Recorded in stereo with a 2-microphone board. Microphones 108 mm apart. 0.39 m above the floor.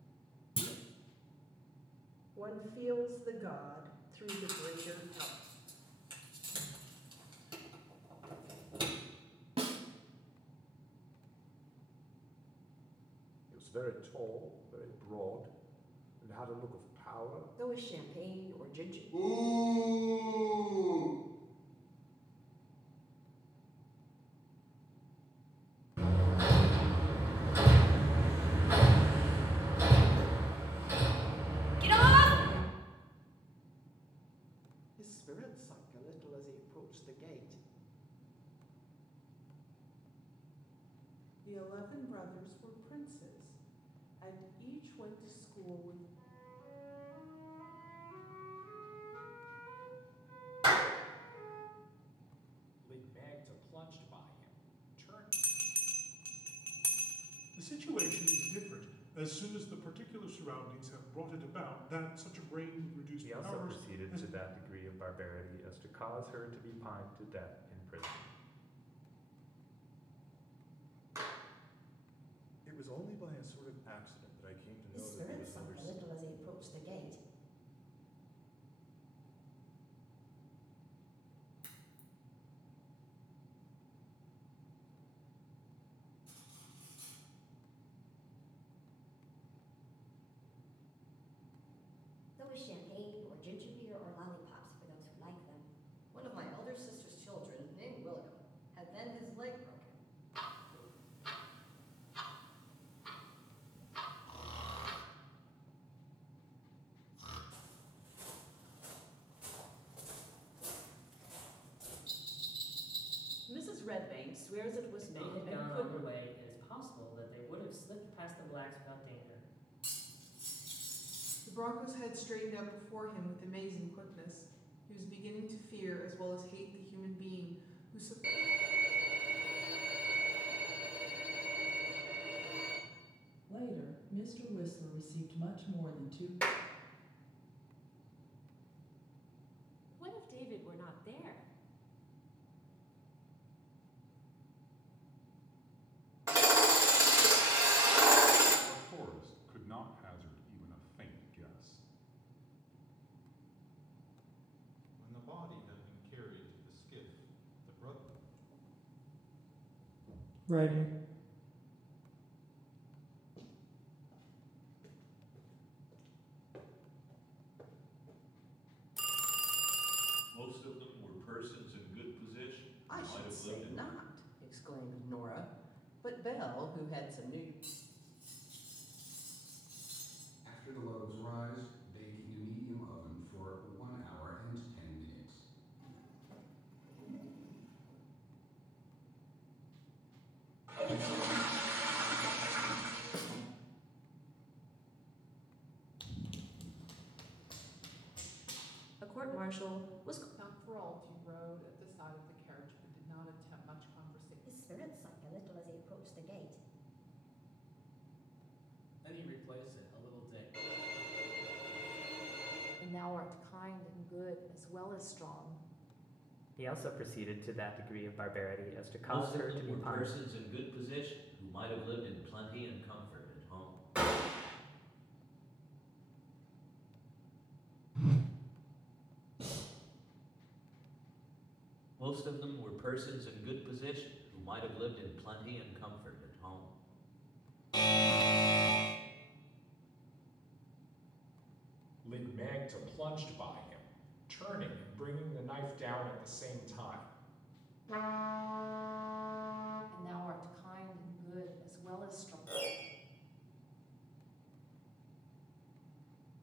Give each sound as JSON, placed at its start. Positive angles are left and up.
{"t": 0.6, "sound": "a clunk", "side_deg": 65, "distance_m": 0.9}
{"t": 2.4, "sound": "a woman speaking", "side_deg": -35, "distance_m": 1.3}
{"t": 4.3, "sound": "a squeak", "side_deg": -55, "distance_m": 1.6}
{"t": 9.6, "sound": "a snare drum", "side_deg": -70, "distance_m": 0.9}
{"t": 13.5, "sound": "a man speaking", "side_deg": -15, "distance_m": 0.8}
{"t": 17.6, "sound": "a woman speaking", "side_deg": -30, "distance_m": 1.4}
{"t": 19.1, "sound": "a shout", "side_deg": 50, "distance_m": 2.0}
{"t": 26.0, "sound": "hammering", "side_deg": -25, "distance_m": 1.6}
{"t": 31.8, "sound": "a shout", "side_deg": -60, "distance_m": 2.5}
{"t": 35.0, "sound": "a woman speaking", "side_deg": 10, "distance_m": 1.0}
{"t": 41.4, "sound": "a woman speaking", "side_deg": 50, "distance_m": 1.1}
{"t": 46.2, "sound": "a flute", "side_deg": 15, "distance_m": 3.0}
{"t": 50.6, "sound": "a clap", "side_deg": -55, "distance_m": 2.0}
{"t": 52.8, "sound": "a man speaking", "side_deg": 20, "distance_m": 1.4}
{"t": 55.3, "sound": "a bell", "side_deg": 25, "distance_m": 1.2}
{"t": 57.6, "sound": "a man speaking", "side_deg": -5, "distance_m": 1.8}
{"t": 63.2, "sound": "a man speaking", "side_deg": -20, "distance_m": 1.0}
{"t": 68.0, "sound": "a clap", "side_deg": -30, "distance_m": 2.5}
{"t": 72.7, "sound": "a man speaking", "side_deg": 25, "distance_m": 1.0}
{"t": 74.9, "sound": "a woman speaking", "side_deg": -45, "distance_m": 2.5}
{"t": 81.6, "sound": "a crack", "side_deg": -55, "distance_m": 1.3}
{"t": 86.3, "sound": "cutlery clinking", "side_deg": 60, "distance_m": 4.0}
{"t": 92.4, "sound": "a woman speaking", "side_deg": 25, "distance_m": 2.5}
{"t": 96.1, "sound": "a man speaking", "side_deg": -15, "distance_m": 3.0}
{"t": 100.3, "sound": "ticking", "side_deg": 5, "distance_m": 1.1}
{"t": 104.3, "sound": "snoring", "side_deg": 70, "distance_m": 0.9}
{"t": 107.5, "sound": "footsteps", "side_deg": -30, "distance_m": 3.5}
{"t": 112.1, "sound": "a bell", "side_deg": -50, "distance_m": 3.0}
{"t": 113.5, "sound": "a woman speaking", "side_deg": -5, "distance_m": 1.2}
{"t": 115.0, "sound": "a man speaking", "side_deg": 50, "distance_m": 2.0}
{"t": 119.8, "sound": "cutlery clinking", "side_deg": 60, "distance_m": 1.7}
{"t": 121.5, "sound": "a woman speaking", "side_deg": 20, "distance_m": 2.5}
{"t": 128.2, "sound": "a violin", "side_deg": -15, "distance_m": 1.2}
{"t": 133.5, "sound": "a woman speaking", "side_deg": 60, "distance_m": 3.5}
{"t": 136.4, "sound": "a clap", "side_deg": 15, "distance_m": 0.9}
{"t": 139.9, "sound": "a woman speaking", "side_deg": 20, "distance_m": 1.0}
{"t": 146.3, "sound": "hammering", "side_deg": -30, "distance_m": 1.3}
{"t": 148.7, "sound": "a man speaking", "side_deg": -10, "distance_m": 1.6}
{"t": 155.0, "sound": "a man speaking", "side_deg": -45, "distance_m": 2.0}
{"t": 158.0, "sound": "writing", "side_deg": -75, "distance_m": 1.1}
{"t": 163.4, "sound": "footsteps", "side_deg": 60, "distance_m": 2.5}
{"t": 169.0, "sound": "a phone ringing", "side_deg": 0, "distance_m": 0.6}
{"t": 170.3, "sound": "a man speaking", "side_deg": 20, "distance_m": 1.9}
{"t": 172.9, "sound": "a woman speaking", "side_deg": 40, "distance_m": 1.4}
{"t": 177.6, "sound": "cutlery clinking", "side_deg": -15, "distance_m": 3.0}
{"t": 180.4, "sound": "a man speaking", "side_deg": 55, "distance_m": 2.5}
{"t": 185.8, "sound": "a toilet flushing", "side_deg": -60, "distance_m": 3.5}
{"t": 190.7, "sound": "a toilet flushing", "side_deg": -20, "distance_m": 0.8}
{"t": 193.1, "sound": "a snare drum", "side_deg": 40, "distance_m": 0.7}
{"t": 196.0, "sound": "running footsteps", "side_deg": 55, "distance_m": 0.6}
{"t": 199.0, "sound": "a woman speaking", "side_deg": 5, "distance_m": 1.1}
{"t": 200.4, "sound": "a woman speaking", "side_deg": -65, "distance_m": 2.0}
{"t": 204.4, "sound": "a woman speaking", "side_deg": -10, "distance_m": 1.4}
{"t": 209.0, "sound": "a man speaking", "side_deg": 50, "distance_m": 2.0}
{"t": 210.5, "sound": "a violin", "side_deg": 10, "distance_m": 3.5}
{"t": 212.8, "sound": "a woman speaking", "side_deg": 25, "distance_m": 0.8}
{"t": 216.6, "sound": "a man speaking", "side_deg": 15, "distance_m": 0.7}
{"t": 219.1, "sound": "a man speaking", "side_deg": 25, "distance_m": 3.0}
{"t": 223.9, "sound": "a gunshot", "side_deg": -10, "distance_m": 1.3}
{"t": 227.9, "sound": "a whoosh", "side_deg": -10, "distance_m": 0.6}
{"t": 229.4, "sound": "breathing", "side_deg": -75, "distance_m": 2.0}
{"t": 232.0, "sound": "a man speaking", "side_deg": -45, "distance_m": 1.8}
{"t": 237.7, "sound": "a buzzer", "side_deg": 45, "distance_m": 0.6}
{"t": 242.0, "sound": "a man speaking", "side_deg": -10, "distance_m": 3.0}
{"t": 247.9, "sound": "a trumpet", "side_deg": 35, "distance_m": 1.8}
{"t": 249.9, "sound": "a woman speaking", "side_deg": -5, "distance_m": 2.5}
{"t": 252.5, "sound": "a piano", "side_deg": 15, "distance_m": 1.0}